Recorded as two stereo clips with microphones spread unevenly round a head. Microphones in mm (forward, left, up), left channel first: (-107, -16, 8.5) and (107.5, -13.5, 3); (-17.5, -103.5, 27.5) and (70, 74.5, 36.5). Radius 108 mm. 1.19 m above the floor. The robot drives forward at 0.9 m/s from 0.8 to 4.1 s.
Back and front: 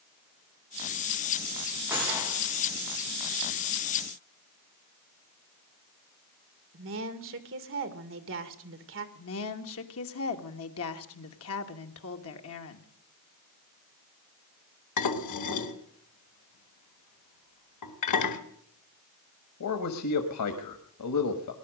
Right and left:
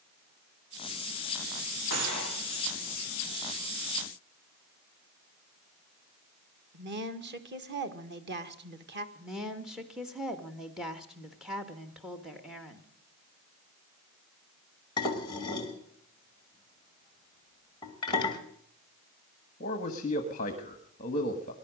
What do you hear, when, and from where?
1.9 s breaking glass: 85° left, 7 m; by 2.8 s 90° left, 7 m
6.7 s a woman speaking: 30° left, 1.7 m
9.2 s a woman speaking: 150° left, 1.6 m
15.0 s dishes clattering: 175° left, 1.5 m
19.6 s a man speaking: 175° right, 1.4 m